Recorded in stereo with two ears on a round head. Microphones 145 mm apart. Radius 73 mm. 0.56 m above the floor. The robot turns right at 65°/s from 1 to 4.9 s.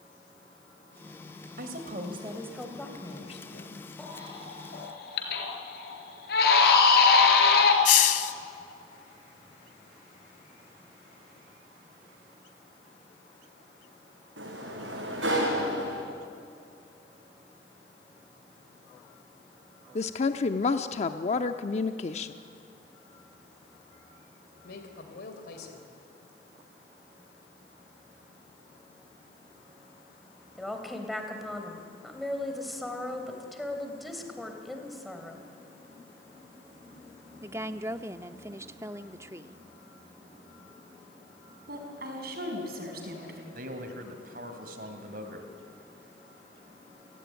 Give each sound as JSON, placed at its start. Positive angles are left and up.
{"t": 1.6, "sound": "a woman speaking", "azimuth_deg": -75, "distance_m": 3.0}
{"t": 4.0, "sound": "a baby crying", "side_deg": 5, "distance_m": 4.0}
{"t": 7.8, "sound": "a hiss", "side_deg": 50, "distance_m": 1.2}
{"t": 14.4, "sound": "a sliding door", "side_deg": -85, "distance_m": 5.5}
{"t": 19.9, "sound": "a woman speaking", "side_deg": 40, "distance_m": 0.8}
{"t": 24.6, "sound": "a man speaking", "side_deg": 65, "distance_m": 3.0}
{"t": 30.6, "sound": "a woman speaking", "side_deg": 0, "distance_m": 3.0}
{"t": 37.4, "sound": "a woman speaking", "side_deg": -15, "distance_m": 0.8}
{"t": 41.7, "sound": "a woman speaking", "side_deg": -65, "distance_m": 5.5}
{"t": 43.5, "sound": "a man speaking", "side_deg": -55, "distance_m": 2.5}